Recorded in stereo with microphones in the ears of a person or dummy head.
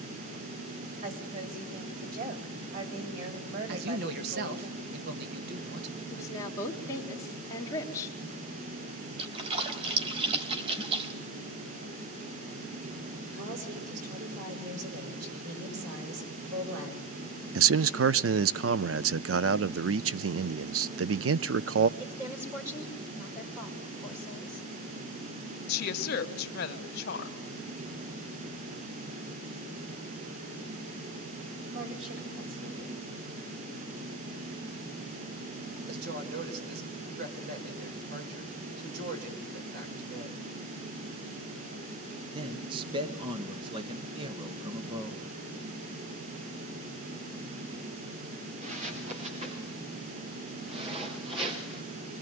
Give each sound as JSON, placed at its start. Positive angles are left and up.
{"t": 1.0, "sound": "a woman speaking", "side_deg": -45, "distance_m": 3.0}
{"t": 3.7, "sound": "a man speaking", "side_deg": -65, "distance_m": 1.7}
{"t": 6.1, "sound": "a woman speaking", "side_deg": 20, "distance_m": 3.0}
{"t": 9.2, "sound": "a splash", "side_deg": -35, "distance_m": 4.0}
{"t": 13.3, "sound": "a woman speaking", "side_deg": -65, "distance_m": 5.5}
{"t": 17.6, "sound": "a man speaking", "side_deg": -70, "distance_m": 0.5}
{"t": 22.0, "sound": "a woman speaking", "side_deg": -20, "distance_m": 5.5}
{"t": 25.7, "sound": "a woman speaking", "side_deg": 65, "distance_m": 2.5}
{"t": 31.7, "sound": "a woman speaking", "side_deg": -85, "distance_m": 7.5}
{"t": 35.9, "sound": "a woman speaking", "side_deg": -65, "distance_m": 4.5}
{"t": 42.3, "sound": "a man speaking", "side_deg": -30, "distance_m": 1.6}
{"t": 48.6, "sound": "footsteps", "side_deg": -45, "distance_m": 8.0}